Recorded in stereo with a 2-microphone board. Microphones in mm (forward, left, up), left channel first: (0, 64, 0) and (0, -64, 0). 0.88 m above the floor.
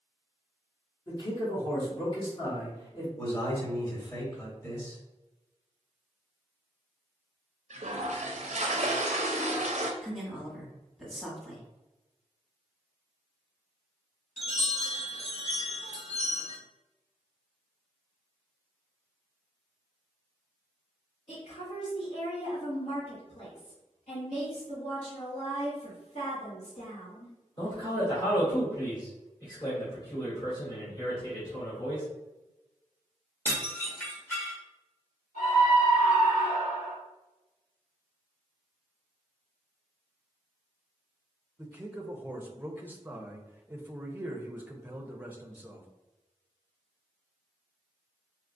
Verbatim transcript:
The kick of a horse broke his thigh. If was I to meet a fate like this? Come in, Oliver, but softly. It covers the area of a marketplace and makes the Watcher alive for fathoms down. Don't call it the hollow poop, please, exclaimed the peculiar person in an irritated tone of voice. The kick of a horse broke his thigh, and for a year he was compelled to rest himself.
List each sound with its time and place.
1.1 s a man speaking: 40° left (ahead or behind), 1.4 m
3.2 s a man speaking: 30° left (ahead or behind), 1.8 m
7.7 s a toilet flushing: 65° right (ahead or behind), 0.5 m
10.0 s a woman speaking: centre (ahead or behind), 1.3 m
14.4 s a chime: 70° left (ahead or behind), 1.6 m
21.3 s a woman speaking: 55° left (ahead or behind), 1.3 m
27.6 s a man speaking: 35° left (ahead or behind), 1.7 m
33.5 s dishes clattering: 20° left (ahead or behind), 1.0 m
35.4 s a scream: 70° left (ahead or behind), 1.9 m
41.6 s a man speaking: 15° right (ahead or behind), 0.6 m